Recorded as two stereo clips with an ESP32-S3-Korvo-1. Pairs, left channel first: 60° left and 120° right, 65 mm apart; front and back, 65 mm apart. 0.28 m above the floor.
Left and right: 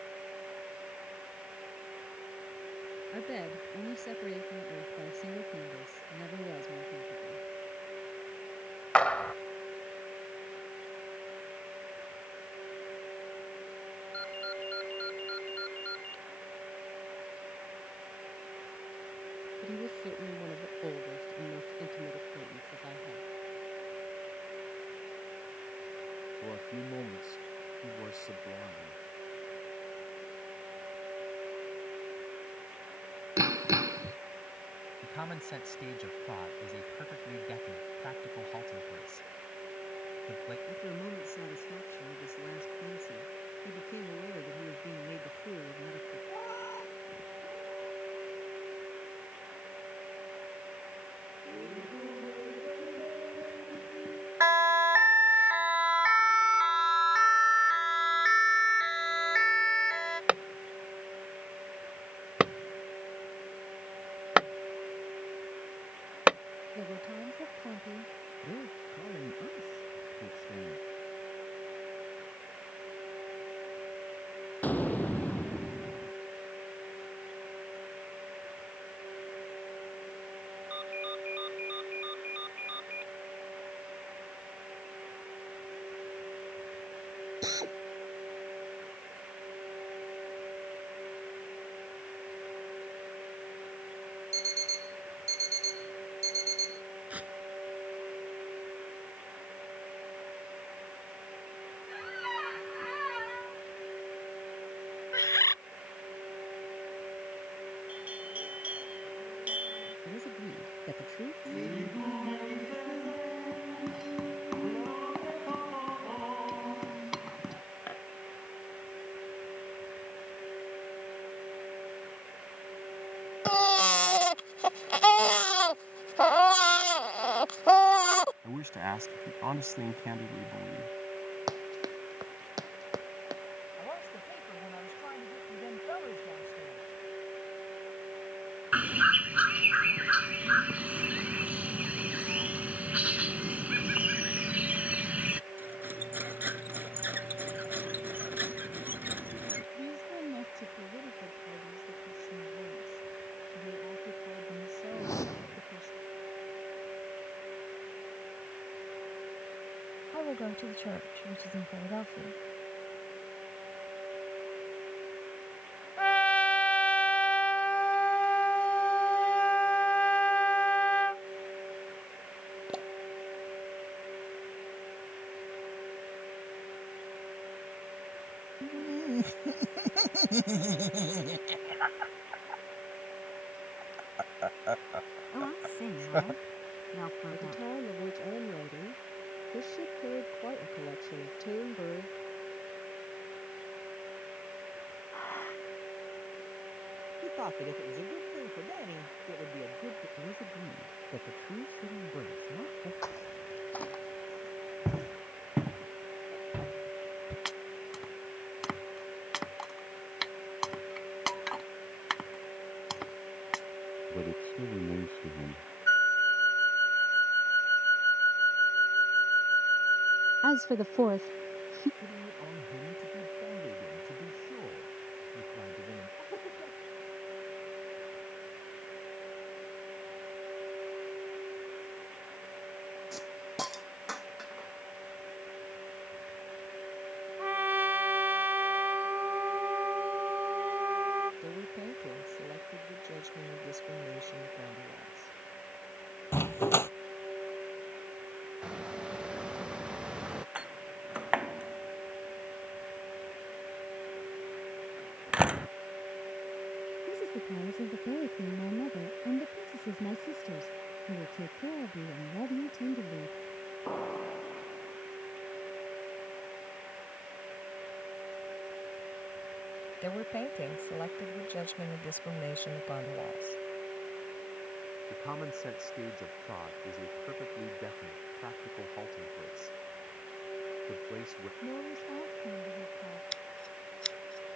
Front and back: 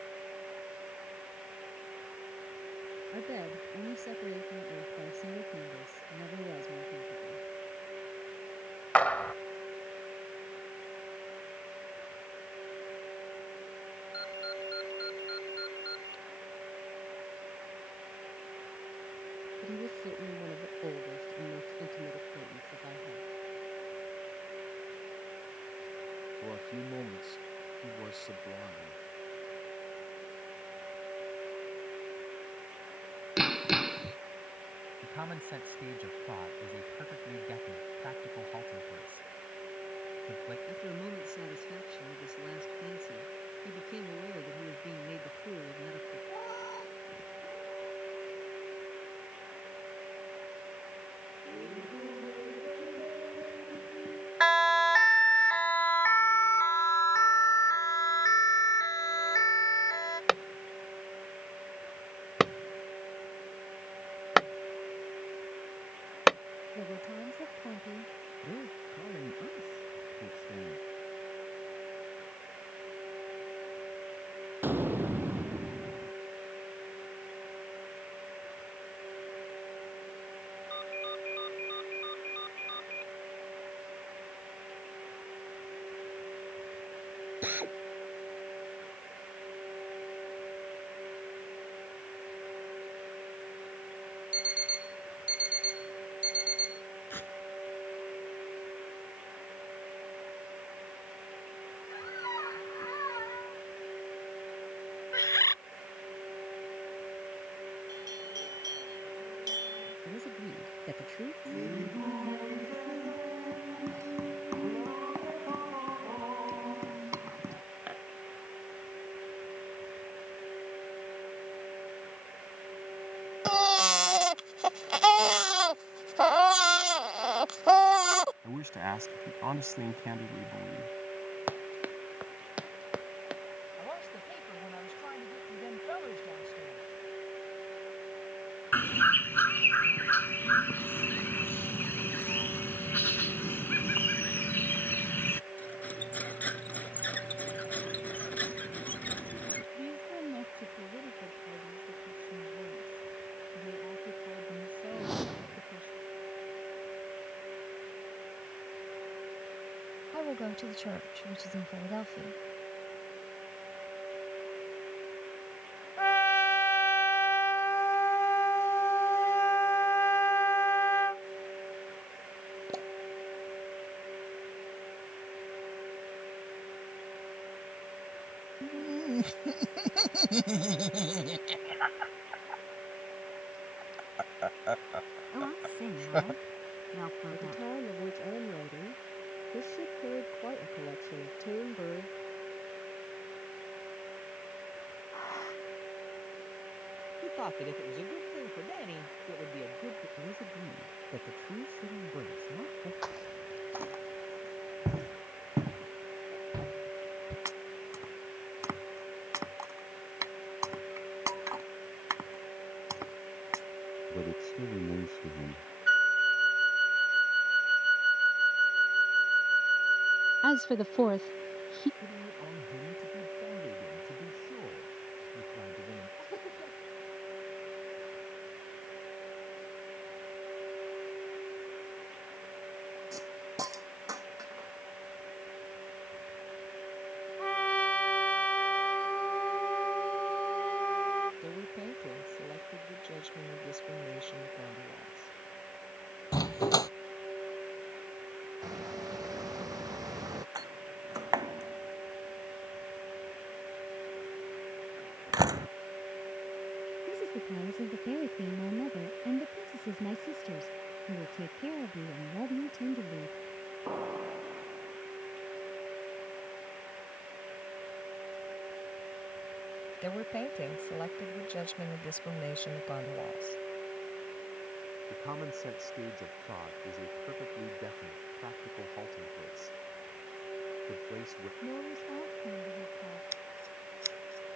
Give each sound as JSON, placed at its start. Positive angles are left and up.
{"t": 3.1, "sound": "a woman speaking", "azimuth_deg": 145}
{"t": 8.9, "sound": "a clap", "azimuth_deg": 20}
{"t": 14.1, "sound": "a ringtone", "azimuth_deg": -5}
{"t": 19.6, "sound": "a woman speaking", "azimuth_deg": 160}
{"t": 26.4, "sound": "a man speaking", "azimuth_deg": 90}
{"t": 33.4, "sound": "hammering", "azimuth_deg": -95}
{"t": 35.0, "sound": "a man speaking", "azimuth_deg": 135}
{"t": 40.7, "sound": "a man speaking", "azimuth_deg": 105}
{"t": 46.3, "sound": "a cat meowing", "azimuth_deg": 15}
{"t": 51.5, "sound": "laughter", "azimuth_deg": -160}
{"t": 54.4, "sound": "a siren", "azimuth_deg": -105}
{"t": 60.3, "sound": "a clap", "azimuth_deg": -85}
{"t": 66.8, "sound": "a woman speaking", "azimuth_deg": -50}
{"t": 68.4, "sound": "a man speaking", "azimuth_deg": 40}
{"t": 74.6, "sound": "an explosion", "azimuth_deg": 125}
{"t": 80.7, "sound": "a ringtone", "azimuth_deg": -55}
{"t": 87.4, "sound": "a drill", "azimuth_deg": -120}
{"t": 94.3, "sound": "an alarm clock", "azimuth_deg": -110}
{"t": 97.1, "sound": "tearing paper", "azimuth_deg": -55}
{"t": 101.9, "sound": "a squeak", "azimuth_deg": -30}
{"t": 105.1, "sound": "a bird", "azimuth_deg": 30}
{"t": 107.9, "sound": "a bell", "azimuth_deg": 175}
{"t": 110.0, "sound": "a man speaking", "azimuth_deg": 90}
{"t": 111.5, "sound": "laughter", "azimuth_deg": 155}
{"t": 117.9, "sound": "dishes clattering", "azimuth_deg": 115}
{"t": 123.5, "sound": "a baby crying", "azimuth_deg": 115}
{"t": 128.4, "sound": "a man speaking", "azimuth_deg": -150}
{"t": 131.5, "sound": "running footsteps", "azimuth_deg": -120}
{"t": 133.8, "sound": "a woman speaking", "azimuth_deg": 60}
{"t": 138.7, "sound": "a bird", "azimuth_deg": -55}
{"t": 145.6, "sound": "cutlery clinking", "azimuth_deg": -65}
{"t": 149.8, "sound": "a woman speaking", "azimuth_deg": -115}
{"t": 154.9, "sound": "a whoosh", "azimuth_deg": 95}
{"t": 160.1, "sound": "a woman speaking", "azimuth_deg": 90}
{"t": 166.0, "sound": "a trumpet", "azimuth_deg": 5}
{"t": 172.7, "sound": "a pop", "azimuth_deg": 165}
{"t": 178.6, "sound": "laughter", "azimuth_deg": -115}
{"t": 185.3, "sound": "a woman speaking", "azimuth_deg": 115}
{"t": 187.3, "sound": "a woman speaking", "azimuth_deg": 40}
{"t": 195.1, "sound": "breathing", "azimuth_deg": 15}
{"t": 197.2, "sound": "a man speaking", "azimuth_deg": -75}
{"t": 200.2, "sound": "a man speaking", "azimuth_deg": 120}
{"t": 203.0, "sound": "footsteps", "azimuth_deg": 95}
{"t": 207.4, "sound": "chopping", "azimuth_deg": 155}
{"t": 214.1, "sound": "a man speaking", "azimuth_deg": -5}
{"t": 215.9, "sound": "a flute", "azimuth_deg": 100}
{"t": 220.4, "sound": "a woman speaking", "azimuth_deg": -80}
{"t": 222.0, "sound": "a man speaking", "azimuth_deg": -155}
{"t": 226.2, "sound": "laughter", "azimuth_deg": 5}
{"t": 233.1, "sound": "a hiss", "azimuth_deg": 155}
{"t": 237.4, "sound": "a trumpet", "azimuth_deg": -65}
{"t": 241.4, "sound": "a woman speaking", "azimuth_deg": -100}
{"t": 246.3, "sound": "a dog barking", "azimuth_deg": 10}
{"t": 248.6, "sound": "a squeak", "azimuth_deg": 165}
{"t": 250.6, "sound": "a door slam", "azimuth_deg": 165}
{"t": 257.1, "sound": "a woman speaking", "azimuth_deg": 90}
{"t": 263.9, "sound": "an explosion", "azimuth_deg": 130}
{"t": 270.0, "sound": "a woman speaking", "azimuth_deg": 45}
{"t": 275.1, "sound": "a man speaking", "azimuth_deg": 160}
{"t": 281.6, "sound": "a woman speaking", "azimuth_deg": 35}
{"t": 283.3, "sound": "scissors", "azimuth_deg": 135}